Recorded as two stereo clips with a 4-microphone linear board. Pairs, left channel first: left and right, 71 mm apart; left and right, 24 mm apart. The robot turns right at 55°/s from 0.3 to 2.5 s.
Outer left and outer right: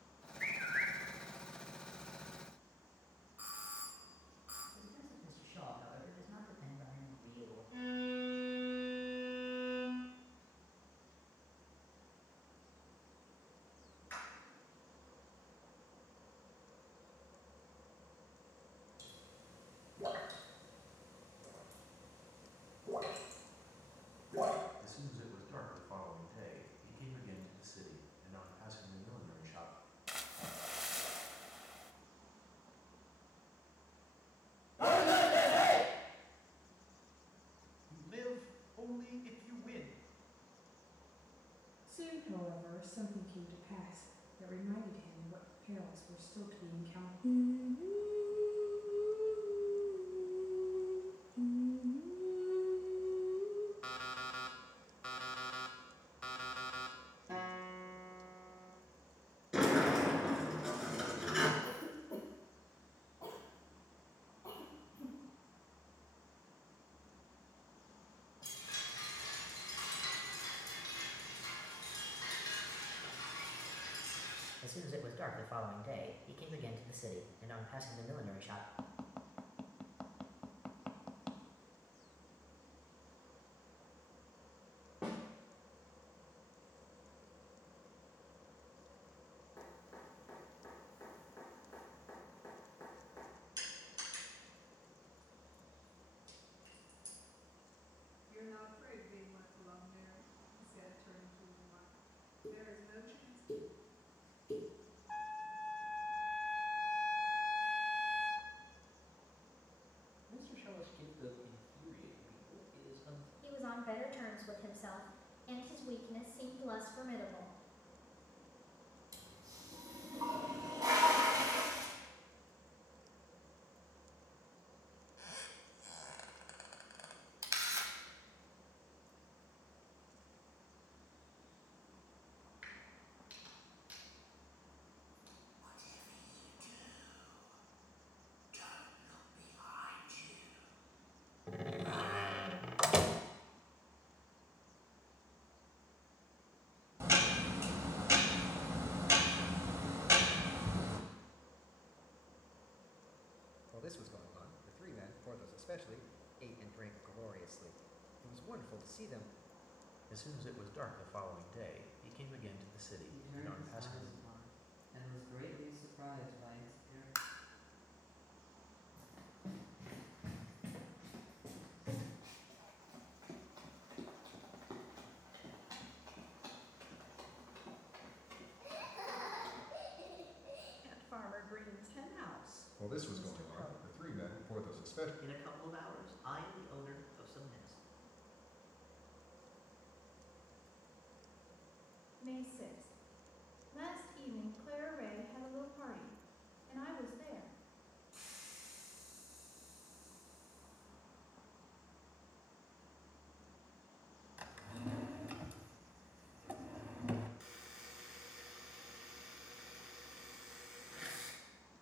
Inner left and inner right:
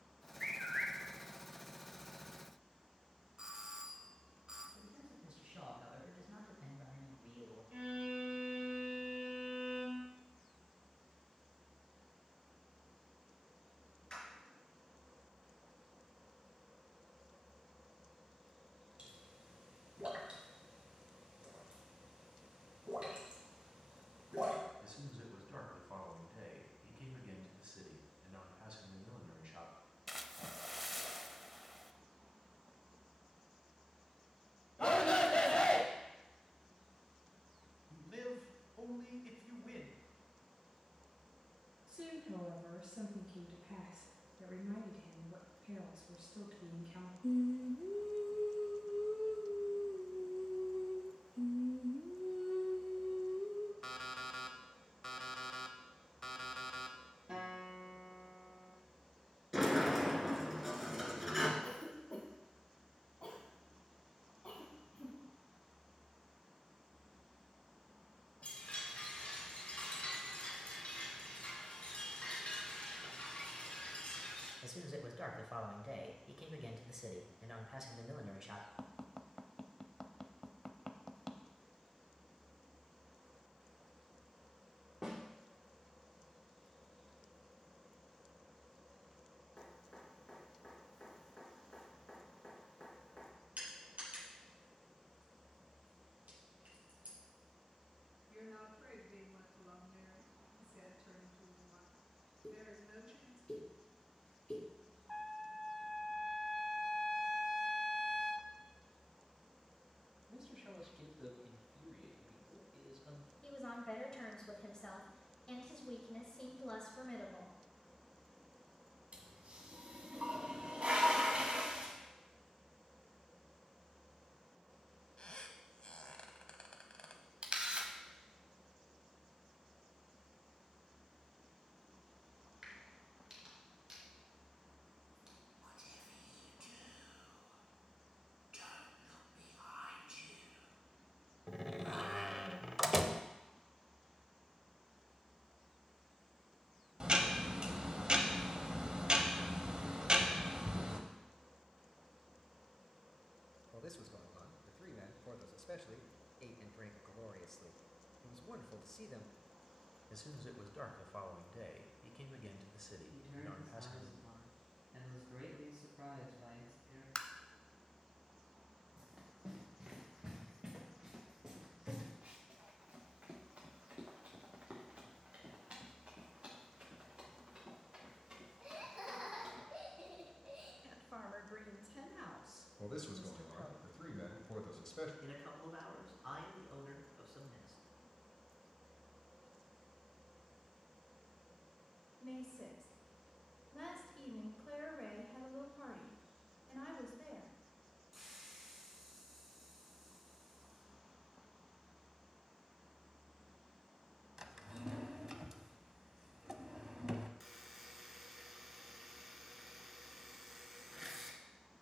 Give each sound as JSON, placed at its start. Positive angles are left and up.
{"t": 0.4, "sound": "a bird", "side_deg": 10, "distance_m": 1.5}
{"t": 3.4, "sound": "a doorbell", "side_deg": -30, "distance_m": 1.4}
{"t": 4.8, "sound": "a man speaking", "side_deg": -50, "distance_m": 3.5}
{"t": 7.7, "sound": "a violin", "side_deg": -85, "distance_m": 1.9}
{"t": 14.1, "sound": "a clap", "side_deg": 30, "distance_m": 4.5}
{"t": 19.0, "sound": "a pop", "side_deg": -55, "distance_m": 2.5}
{"t": 24.8, "sound": "a man speaking", "side_deg": -55, "distance_m": 2.5}
{"t": 30.1, "sound": "a splash", "side_deg": -5, "distance_m": 0.6}
{"t": 34.8, "sound": "a shout", "side_deg": 40, "distance_m": 1.2}
{"t": 37.9, "sound": "a man speaking", "side_deg": -15, "distance_m": 1.8}
{"t": 41.9, "sound": "a woman speaking", "side_deg": -40, "distance_m": 5.0}
{"t": 47.2, "sound": "singing", "side_deg": 10, "distance_m": 1.0}
{"t": 53.8, "sound": "an alarm clock", "side_deg": 15, "distance_m": 0.8}
{"t": 57.3, "sound": "a guitar", "side_deg": -40, "distance_m": 5.0}
{"t": 59.5, "sound": "a sliding door", "side_deg": -10, "distance_m": 1.5}
{"t": 61.6, "sound": "a cough", "side_deg": 50, "distance_m": 2.5}
{"t": 68.4, "sound": "a chime", "side_deg": 65, "distance_m": 3.0}
{"t": 74.6, "sound": "a man speaking", "side_deg": -25, "distance_m": 1.4}
{"t": 78.8, "sound": "tapping", "side_deg": 10, "distance_m": 0.5}
{"t": 85.0, "sound": "a snare drum", "side_deg": -20, "distance_m": 3.5}
{"t": 89.6, "sound": "dripping", "side_deg": 40, "distance_m": 4.5}
{"t": 93.6, "sound": "crushing", "side_deg": -80, "distance_m": 4.5}
{"t": 98.3, "sound": "a woman speaking", "side_deg": -35, "distance_m": 3.5}
{"t": 102.4, "sound": "a pop", "side_deg": 50, "distance_m": 5.5}
{"t": 105.1, "sound": "a trumpet", "side_deg": 5, "distance_m": 0.7}
{"t": 110.3, "sound": "a man speaking", "side_deg": -30, "distance_m": 1.8}
{"t": 113.4, "sound": "a woman speaking", "side_deg": 25, "distance_m": 1.5}
{"t": 119.1, "sound": "a toilet flushing", "side_deg": -65, "distance_m": 1.6}
{"t": 125.2, "sound": "a squeak", "side_deg": 50, "distance_m": 1.0}
{"t": 127.4, "sound": "a camera shutter", "side_deg": -55, "distance_m": 1.2}
{"t": 132.6, "sound": "a crack", "side_deg": -25, "distance_m": 3.5}
{"t": 135.6, "sound": "whispering", "side_deg": -40, "distance_m": 3.0}
{"t": 141.5, "sound": "a door slam", "side_deg": -10, "distance_m": 0.6}
{"t": 147.0, "sound": "ticking", "side_deg": -45, "distance_m": 1.0}
{"t": 153.7, "sound": "a man speaking", "side_deg": 15, "distance_m": 0.9}
{"t": 160.1, "sound": "a man speaking", "side_deg": 15, "distance_m": 1.0}
{"t": 163.1, "sound": "a man speaking", "side_deg": -60, "distance_m": 1.8}
{"t": 167.2, "sound": "tapping", "side_deg": 45, "distance_m": 0.6}
{"t": 169.0, "sound": "running footsteps", "side_deg": -25, "distance_m": 2.5}
{"t": 172.2, "sound": "running footsteps", "side_deg": -65, "distance_m": 3.0}
{"t": 178.6, "sound": "laughter", "side_deg": -40, "distance_m": 2.5}
{"t": 180.8, "sound": "a woman speaking", "side_deg": -10, "distance_m": 0.9}
{"t": 182.8, "sound": "a man speaking", "side_deg": 15, "distance_m": 1.3}
{"t": 185.2, "sound": "a man speaking", "side_deg": -5, "distance_m": 3.0}
{"t": 192.2, "sound": "a woman speaking", "side_deg": 15, "distance_m": 1.4}
{"t": 198.1, "sound": "a hiss", "side_deg": -10, "distance_m": 1.9}
{"t": 204.4, "sound": "a drawer", "side_deg": -25, "distance_m": 0.6}
{"t": 207.4, "sound": "a buzzer", "side_deg": -10, "distance_m": 1.7}